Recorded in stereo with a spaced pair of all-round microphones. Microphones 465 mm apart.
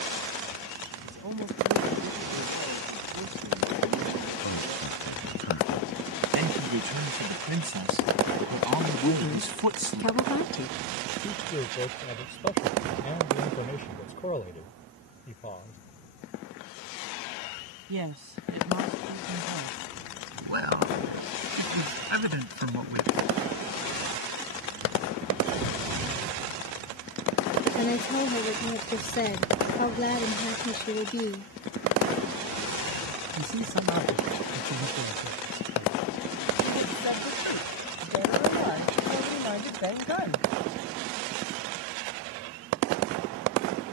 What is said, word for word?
Then he returned to the princess, put on the woman's foot slipper. Each group looks at its specialty and the information that's correlated. He paused. Yes, it must be controlled. Well, it was evident from what we... And I told her what you have just said, how glad and happy she will be. You see some object that you have to look at. It's substitute. Better or not, every mind is bang done.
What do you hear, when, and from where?
1.0 s a man speaking: 55° right (ahead or behind)
4.4 s a man speaking: 70° left (ahead or behind)
6.3 s a man speaking: 50° right (ahead or behind)
9.0 s a woman speaking: 40° left (ahead or behind)
11.2 s a man speaking: 15° left (ahead or behind)
17.9 s a woman speaking: 50° right (ahead or behind)
20.4 s a man speaking: 65° right (ahead or behind)
27.6 s a woman speaking: 20° left (ahead or behind)
33.4 s a man speaking: 45° right (ahead or behind)
36.6 s a woman speaking: 70° left (ahead or behind)